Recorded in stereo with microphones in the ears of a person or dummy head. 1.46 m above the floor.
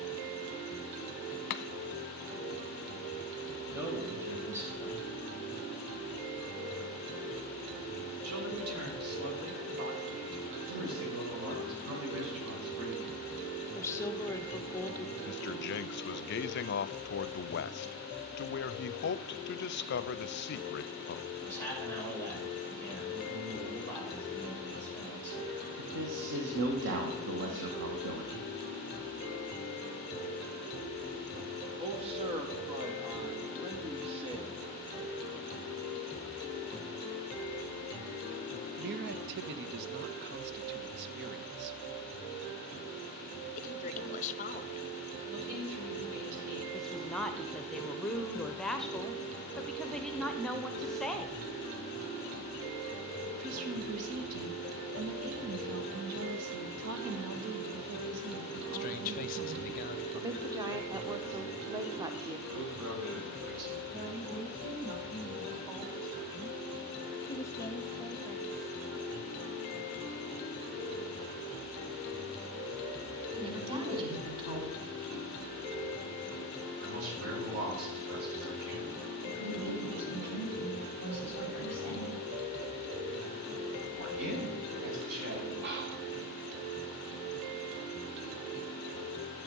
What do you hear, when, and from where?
1.5 s chopping: 60° left (ahead or behind), 0.8 m
3.7 s a man speaking: 10° right (ahead or behind), 1.7 m
8.2 s a man speaking: 80° right, 3.5 m
10.5 s a man speaking: 85° right, 7 m
13.8 s a woman speaking: 15° left (ahead or behind), 0.9 m
15.2 s a man speaking: 55° left (ahead or behind), 0.5 m
21.4 s a man speaking: 60° right (ahead or behind), 6.5 m
25.8 s a man speaking: 70° right (ahead or behind), 1.5 m
31.8 s a man speaking: 30° right (ahead or behind), 1.9 m
38.8 s a man speaking: 55° right (ahead or behind), 1.0 m
43.5 s a woman speaking: 40° left (ahead or behind), 0.8 m
45.3 s a woman speaking: 80° right, 5.5 m
46.7 s a woman speaking: centre (ahead or behind), 0.6 m
53.4 s a woman speaking: 85° right, 1.5 m
58.7 s a man speaking: 50° left (ahead or behind), 0.8 m
60.1 s a woman speaking: 20° right (ahead or behind), 0.6 m
62.5 s a man speaking: 70° right (ahead or behind), 4 m
63.9 s a woman speaking: 45° right (ahead or behind), 3.5 m
67.3 s a woman speaking: 20° left (ahead or behind), 0.6 m
73.3 s a woman speaking: 25° right (ahead or behind), 4 m
76.8 s a man speaking: 85° right, 7.5 m
79.2 s a woman speaking: 60° right (ahead or behind), 7.5 m
83.9 s a man speaking: 85° right, 7 m
85.6 s whispering: 60° right (ahead or behind), 1.0 m